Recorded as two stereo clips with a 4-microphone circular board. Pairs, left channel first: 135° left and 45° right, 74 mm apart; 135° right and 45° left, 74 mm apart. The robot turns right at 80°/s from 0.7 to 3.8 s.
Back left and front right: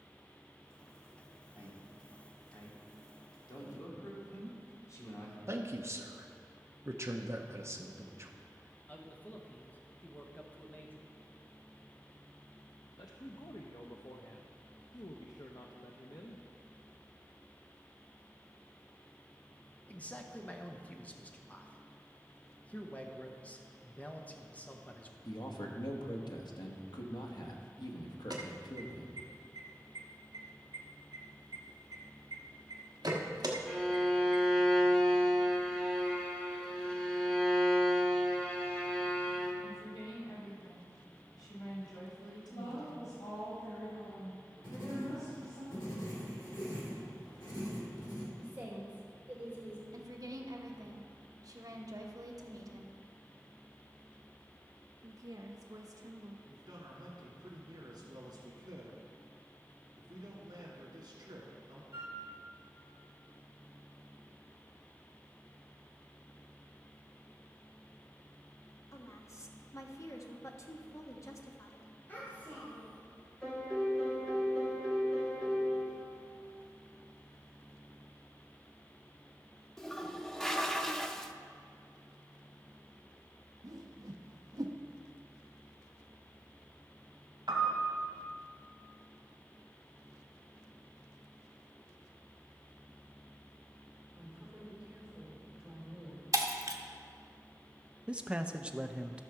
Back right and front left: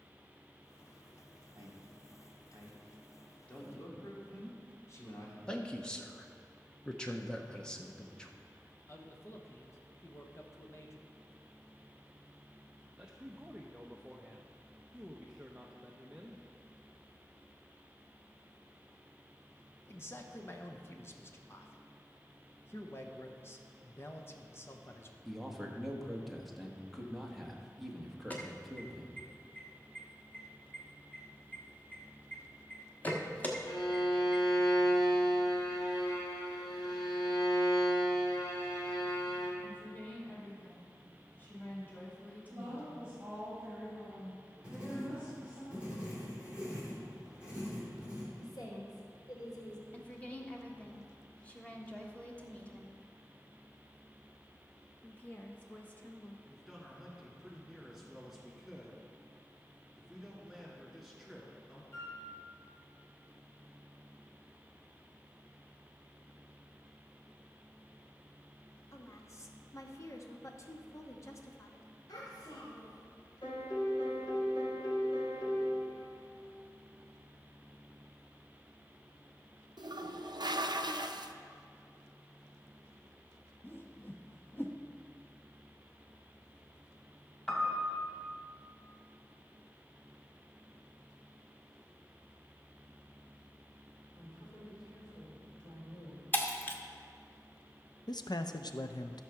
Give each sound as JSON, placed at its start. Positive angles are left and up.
{"t": 1.6, "sound": "a man speaking", "azimuth_deg": 0, "distance_m": 2.0}
{"t": 5.5, "sound": "a man speaking", "azimuth_deg": -65, "distance_m": 0.6}
{"t": 8.9, "sound": "a man speaking", "azimuth_deg": -165, "distance_m": 1.1}
{"t": 13.0, "sound": "a man speaking", "azimuth_deg": 120, "distance_m": 0.7}
{"t": 19.9, "sound": "a man speaking", "azimuth_deg": -165, "distance_m": 0.9}
{"t": 25.2, "sound": "a man speaking", "azimuth_deg": 135, "distance_m": 1.2}
{"t": 28.3, "sound": "an alarm", "azimuth_deg": -65, "distance_m": 1.2}
{"t": 33.6, "sound": "a violin", "azimuth_deg": -145, "distance_m": 1.8}
{"t": 39.6, "sound": "a woman speaking", "azimuth_deg": 160, "distance_m": 3.5}
{"t": 42.5, "sound": "a woman speaking", "azimuth_deg": 110, "distance_m": 4.5}
{"t": 44.6, "sound": "writing", "azimuth_deg": 120, "distance_m": 3.0}
{"t": 48.4, "sound": "a woman speaking", "azimuth_deg": -110, "distance_m": 3.5}
{"t": 49.9, "sound": "a woman speaking", "azimuth_deg": -65, "distance_m": 1.3}
{"t": 55.0, "sound": "a woman speaking", "azimuth_deg": -70, "distance_m": 0.7}
{"t": 56.5, "sound": "a man speaking", "azimuth_deg": -50, "distance_m": 2.0}
{"t": 61.9, "sound": "a flute", "azimuth_deg": -90, "distance_m": 2.5}
{"t": 68.9, "sound": "a woman speaking", "azimuth_deg": 180, "distance_m": 1.1}
{"t": 72.1, "sound": "a child speaking", "azimuth_deg": -165, "distance_m": 1.9}
{"t": 73.4, "sound": "a piano", "azimuth_deg": -145, "distance_m": 2.0}
{"t": 79.8, "sound": "a toilet flushing", "azimuth_deg": 50, "distance_m": 0.5}
{"t": 83.6, "sound": "a whoosh", "azimuth_deg": -75, "distance_m": 0.7}
{"t": 87.5, "sound": "a piano", "azimuth_deg": -55, "distance_m": 2.0}
{"t": 94.1, "sound": "a woman speaking", "azimuth_deg": -120, "distance_m": 4.0}
{"t": 96.3, "sound": "breaking glass", "azimuth_deg": -75, "distance_m": 1.0}
{"t": 98.1, "sound": "a man speaking", "azimuth_deg": -120, "distance_m": 0.6}